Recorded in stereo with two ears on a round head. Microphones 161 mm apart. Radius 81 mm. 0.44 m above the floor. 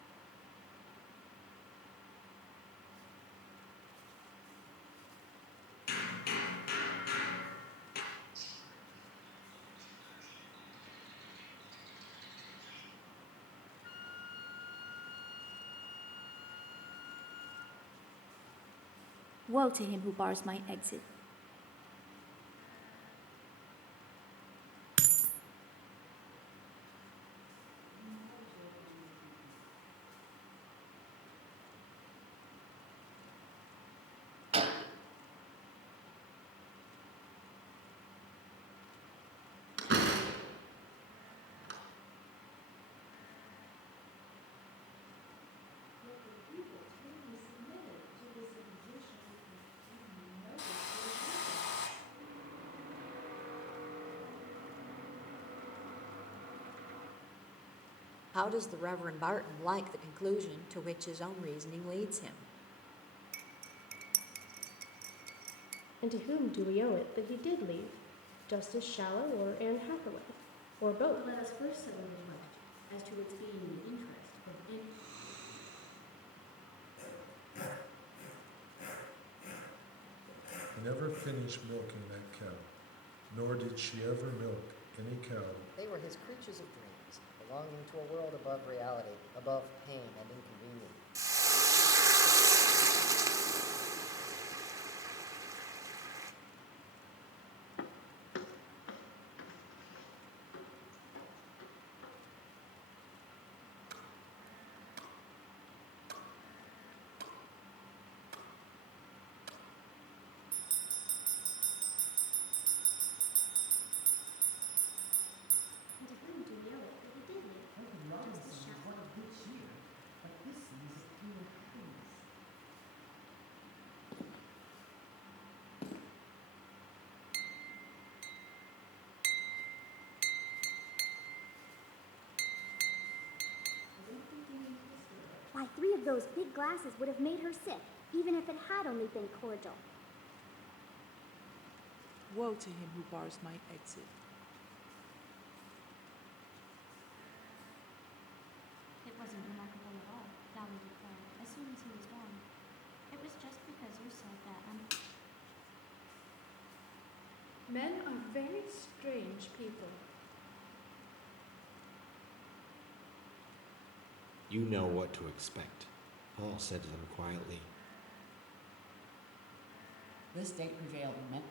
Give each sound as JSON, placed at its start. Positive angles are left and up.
{"t": 5.9, "sound": "hammering", "side_deg": 55, "distance_m": 5.5}
{"t": 8.1, "sound": "a bird", "side_deg": -60, "distance_m": 8.0}
{"t": 13.8, "sound": "a flute", "side_deg": 55, "distance_m": 6.0}
{"t": 19.5, "sound": "a woman speaking", "side_deg": -10, "distance_m": 0.9}
{"t": 25.0, "sound": "a dropped coin", "side_deg": -70, "distance_m": 0.9}
{"t": 27.8, "sound": "a woman speaking", "side_deg": -75, "distance_m": 8.5}
{"t": 34.5, "sound": "a gunshot", "side_deg": -35, "distance_m": 2.0}
{"t": 39.8, "sound": "a door slam", "side_deg": -65, "distance_m": 4.0}
{"t": 46.0, "sound": "a woman speaking", "side_deg": 5, "distance_m": 9.5}
{"t": 50.6, "sound": "a hair dryer", "side_deg": 70, "distance_m": 4.0}
{"t": 52.0, "sound": "a squeak", "side_deg": -50, "distance_m": 3.5}
{"t": 58.3, "sound": "a woman speaking", "side_deg": -5, "distance_m": 1.4}
{"t": 63.3, "sound": "cutlery clinking", "side_deg": -55, "distance_m": 1.1}
{"t": 66.0, "sound": "a woman speaking", "side_deg": 50, "distance_m": 1.3}
{"t": 71.2, "sound": "a woman speaking", "side_deg": 80, "distance_m": 7.0}
{"t": 74.9, "sound": "snoring", "side_deg": -75, "distance_m": 4.5}
{"t": 77.0, "sound": "sawing", "side_deg": 45, "distance_m": 9.5}
{"t": 80.8, "sound": "a man speaking", "side_deg": -65, "distance_m": 2.5}
{"t": 85.8, "sound": "a man speaking", "side_deg": 20, "distance_m": 1.9}
{"t": 91.2, "sound": "frying", "side_deg": -20, "distance_m": 1.2}
{"t": 97.8, "sound": "footsteps", "side_deg": 70, "distance_m": 1.9}
{"t": 103.9, "sound": "a pop", "side_deg": -60, "distance_m": 3.0}
{"t": 110.5, "sound": "a bell", "side_deg": -30, "distance_m": 2.5}
{"t": 116.0, "sound": "a woman speaking", "side_deg": 80, "distance_m": 7.5}
{"t": 117.8, "sound": "a man speaking", "side_deg": -65, "distance_m": 3.5}
{"t": 124.1, "sound": "footsteps", "side_deg": 25, "distance_m": 3.5}
{"t": 127.3, "sound": "a clink", "side_deg": -75, "distance_m": 1.0}
{"t": 134.0, "sound": "a woman speaking", "side_deg": -40, "distance_m": 9.0}
{"t": 135.5, "sound": "a woman speaking", "side_deg": 15, "distance_m": 0.8}
{"t": 142.3, "sound": "a woman speaking", "side_deg": 0, "distance_m": 0.8}
{"t": 149.1, "sound": "a woman speaking", "side_deg": 5, "distance_m": 3.0}
{"t": 154.9, "sound": "a snare drum", "side_deg": 85, "distance_m": 2.0}
{"t": 157.7, "sound": "a woman speaking", "side_deg": 45, "distance_m": 1.9}
{"t": 164.5, "sound": "a man speaking", "side_deg": -35, "distance_m": 1.2}
{"t": 170.3, "sound": "a woman speaking", "side_deg": -40, "distance_m": 2.0}